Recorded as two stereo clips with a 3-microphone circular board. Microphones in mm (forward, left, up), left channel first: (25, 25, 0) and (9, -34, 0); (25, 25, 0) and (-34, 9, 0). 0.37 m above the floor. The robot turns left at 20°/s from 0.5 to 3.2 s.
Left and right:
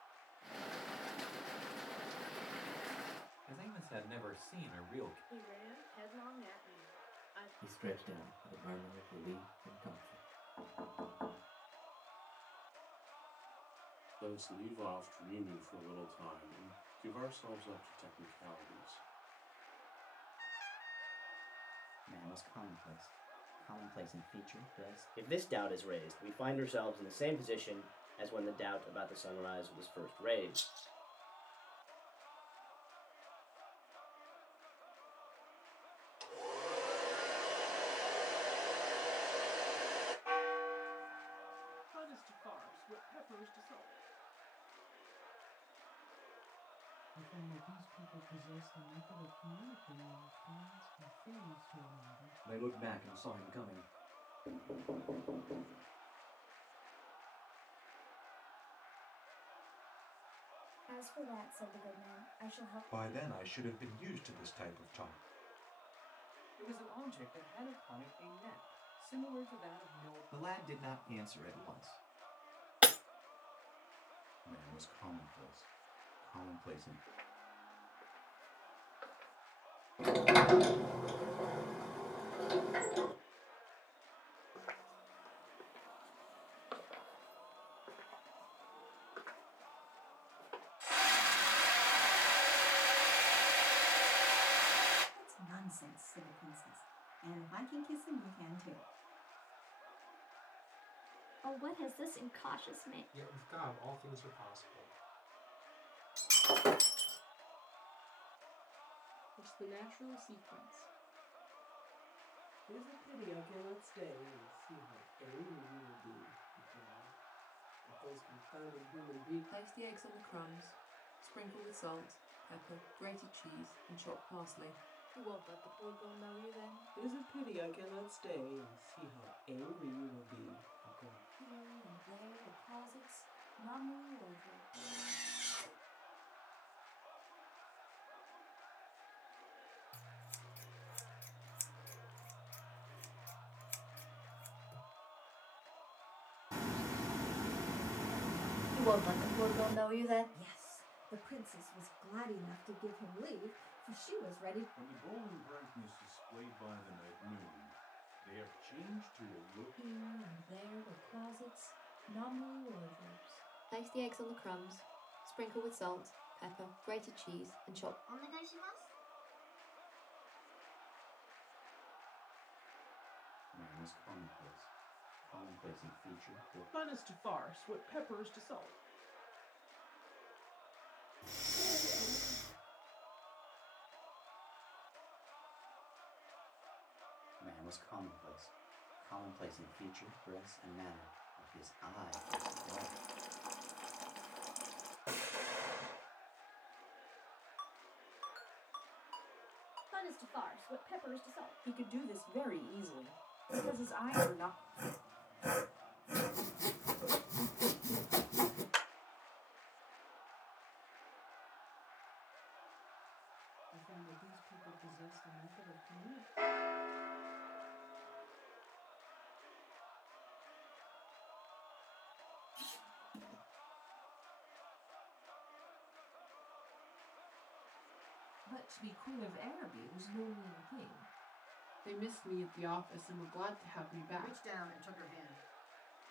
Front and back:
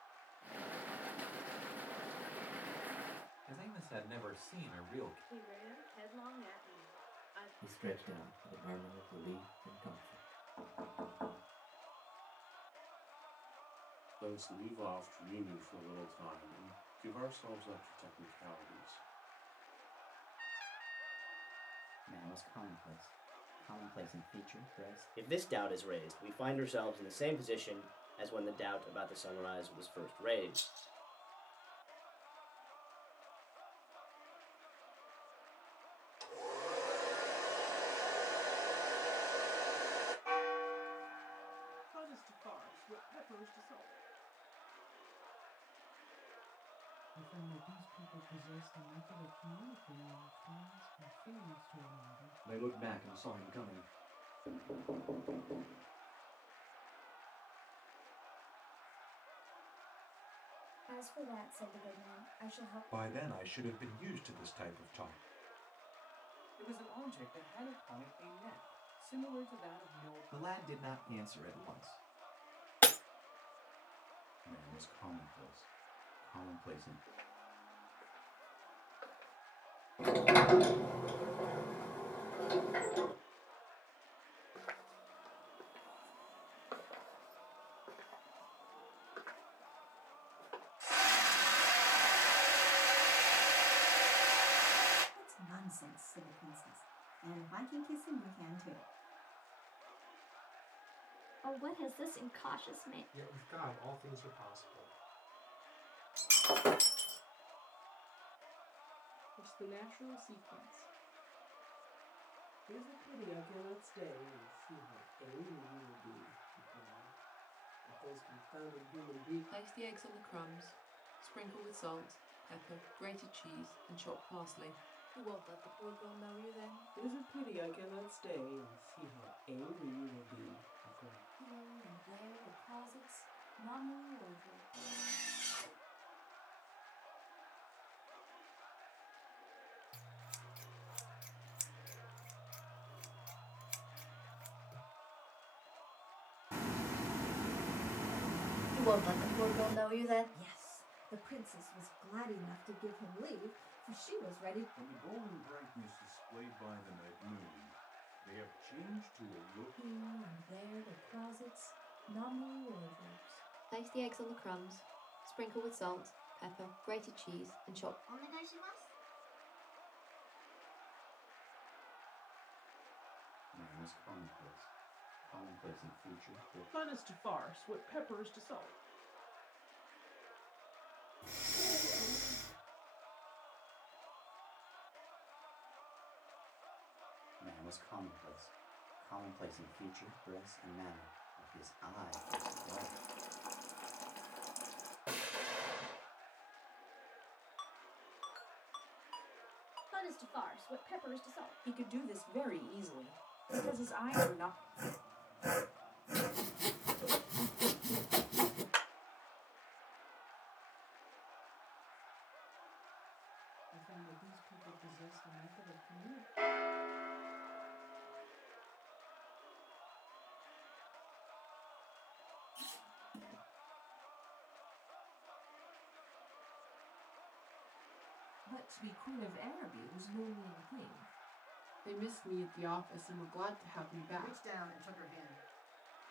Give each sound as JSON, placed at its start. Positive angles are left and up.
{"t": 3.5, "sound": "a man speaking", "azimuth_deg": -135, "distance_m": 1.5}
{"t": 5.3, "sound": "a woman speaking", "azimuth_deg": 140, "distance_m": 1.1}
{"t": 7.6, "sound": "a man speaking", "azimuth_deg": -130, "distance_m": 2.5}
{"t": 10.6, "sound": "knocking", "azimuth_deg": 175, "distance_m": 1.8}
{"t": 14.2, "sound": "a man speaking", "azimuth_deg": -160, "distance_m": 3.0}
{"t": 20.1, "sound": "a trumpet", "azimuth_deg": 75, "distance_m": 0.7}
{"t": 22.1, "sound": "a man speaking", "azimuth_deg": 15, "distance_m": 0.8}
{"t": 25.2, "sound": "a man speaking", "azimuth_deg": 105, "distance_m": 0.8}
{"t": 30.5, "sound": "a rattle", "azimuth_deg": -130, "distance_m": 2.0}
{"t": 36.2, "sound": "a hair dryer", "azimuth_deg": -175, "distance_m": 3.0}
{"t": 40.2, "sound": "a bell", "azimuth_deg": -145, "distance_m": 2.0}
{"t": 41.9, "sound": "a woman speaking", "azimuth_deg": -175, "distance_m": 3.0}
{"t": 47.1, "sound": "a woman speaking", "azimuth_deg": 140, "distance_m": 1.8}
{"t": 52.5, "sound": "a man speaking", "azimuth_deg": -125, "distance_m": 1.8}
{"t": 54.5, "sound": "knocking", "azimuth_deg": -125, "distance_m": 0.6}
{"t": 60.9, "sound": "a woman speaking", "azimuth_deg": -140, "distance_m": 1.2}
{"t": 62.9, "sound": "a man speaking", "azimuth_deg": 140, "distance_m": 1.2}
{"t": 66.6, "sound": "a man speaking", "azimuth_deg": -50, "distance_m": 1.4}
{"t": 70.3, "sound": "a man speaking", "azimuth_deg": 170, "distance_m": 2.0}
{"t": 72.8, "sound": "breaking glass", "azimuth_deg": -40, "distance_m": 0.9}
{"t": 74.5, "sound": "a man speaking", "azimuth_deg": -35, "distance_m": 1.4}
{"t": 77.1, "sound": "footsteps", "azimuth_deg": -150, "distance_m": 3.0}
{"t": 80.0, "sound": "a sliding door", "azimuth_deg": -25, "distance_m": 0.9}
{"t": 84.5, "sound": "footsteps", "azimuth_deg": 105, "distance_m": 1.2}
{"t": 90.8, "sound": "a scream", "azimuth_deg": -165, "distance_m": 3.5}
{"t": 95.2, "sound": "a woman speaking", "azimuth_deg": -145, "distance_m": 3.0}
{"t": 101.4, "sound": "a woman speaking", "azimuth_deg": 45, "distance_m": 1.0}
{"t": 103.1, "sound": "a man speaking", "azimuth_deg": -135, "distance_m": 3.0}
{"t": 106.2, "sound": "breaking glass", "azimuth_deg": -120, "distance_m": 1.8}
{"t": 109.4, "sound": "a woman speaking", "azimuth_deg": -15, "distance_m": 1.2}
{"t": 112.7, "sound": "a woman speaking", "azimuth_deg": -165, "distance_m": 2.5}
{"t": 119.5, "sound": "a woman speaking", "azimuth_deg": 90, "distance_m": 1.2}
{"t": 125.2, "sound": "a woman speaking", "azimuth_deg": -70, "distance_m": 0.8}
{"t": 127.0, "sound": "a woman speaking", "azimuth_deg": -30, "distance_m": 1.4}
{"t": 131.4, "sound": "a woman speaking", "azimuth_deg": -130, "distance_m": 2.5}
{"t": 134.7, "sound": "a zipper", "azimuth_deg": -40, "distance_m": 1.2}
{"t": 139.9, "sound": "scissors", "azimuth_deg": 125, "distance_m": 0.5}
{"t": 146.5, "sound": "a hiss", "azimuth_deg": -125, "distance_m": 1.9}
{"t": 148.8, "sound": "a woman speaking", "azimuth_deg": -70, "distance_m": 1.7}
{"t": 150.3, "sound": "a woman speaking", "azimuth_deg": -140, "distance_m": 1.4}
{"t": 154.8, "sound": "a man speaking", "azimuth_deg": -170, "distance_m": 2.5}
{"t": 159.8, "sound": "a woman speaking", "azimuth_deg": -170, "distance_m": 1.5}
{"t": 163.7, "sound": "a woman speaking", "azimuth_deg": -25, "distance_m": 0.8}
{"t": 168.1, "sound": "a woman speaking", "azimuth_deg": -135, "distance_m": 2.5}
{"t": 173.5, "sound": "a man speaking", "azimuth_deg": -165, "distance_m": 1.2}
{"t": 176.7, "sound": "a woman speaking", "azimuth_deg": 30, "distance_m": 1.4}
{"t": 181.2, "sound": "breathing", "azimuth_deg": -115, "distance_m": 2.0}
{"t": 187.4, "sound": "a man speaking", "azimuth_deg": -175, "distance_m": 2.5}
{"t": 192.1, "sound": "boiling", "azimuth_deg": -25, "distance_m": 0.8}
{"t": 195.1, "sound": "an explosion", "azimuth_deg": -110, "distance_m": 0.5}
{"t": 197.6, "sound": "a ringtone", "azimuth_deg": -85, "distance_m": 1.0}
{"t": 199.9, "sound": "a woman speaking", "azimuth_deg": -65, "distance_m": 1.1}
{"t": 201.7, "sound": "a woman speaking", "azimuth_deg": 120, "distance_m": 1.1}
{"t": 203.5, "sound": "sawing", "azimuth_deg": -155, "distance_m": 1.6}
{"t": 206.2, "sound": "sawing", "azimuth_deg": 105, "distance_m": 0.7}
{"t": 208.7, "sound": "a clap", "azimuth_deg": 160, "distance_m": 0.9}
{"t": 213.7, "sound": "a woman speaking", "azimuth_deg": -140, "distance_m": 2.0}
{"t": 216.4, "sound": "a bell", "azimuth_deg": -110, "distance_m": 1.0}
{"t": 222.6, "sound": "a squeak", "azimuth_deg": -130, "distance_m": 3.0}
{"t": 228.5, "sound": "a woman speaking", "azimuth_deg": -135, "distance_m": 3.5}
{"t": 231.8, "sound": "a woman speaking", "azimuth_deg": -150, "distance_m": 1.4}
{"t": 234.1, "sound": "a man speaking", "azimuth_deg": -155, "distance_m": 3.0}